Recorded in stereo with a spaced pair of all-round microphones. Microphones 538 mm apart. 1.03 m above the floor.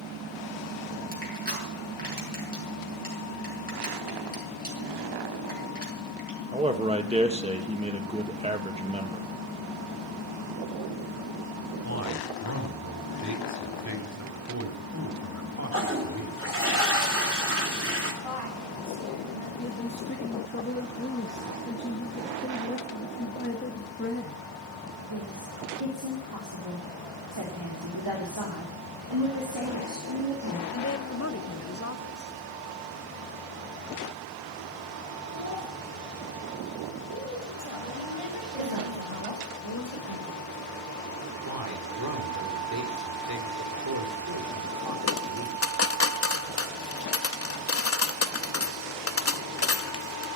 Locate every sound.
1.1 s crushing: 15° right (ahead or behind), 6 m
6.5 s a man speaking: 10° right (ahead or behind), 1.4 m
11.8 s a man speaking: 30° right (ahead or behind), 3 m
15.7 s a toilet flushing: 25° right (ahead or behind), 2.5 m
18.2 s a woman speaking: 75° right (ahead or behind), 8 m
19.6 s a man speaking: 20° left (ahead or behind), 1.5 m
25.1 s a woman speaking: 45° right (ahead or behind), 3.5 m
30.7 s a woman speaking: 25° left (ahead or behind), 0.7 m
35.3 s a child speaking: 85° right, 9 m
37.1 s a woman speaking: 70° right (ahead or behind), 4.5 m
38.5 s a woman speaking: 75° right (ahead or behind), 3 m
41.5 s a man speaking: 40° right (ahead or behind), 3.5 m
45.1 s a dropped coin: 25° left (ahead or behind), 0.6 m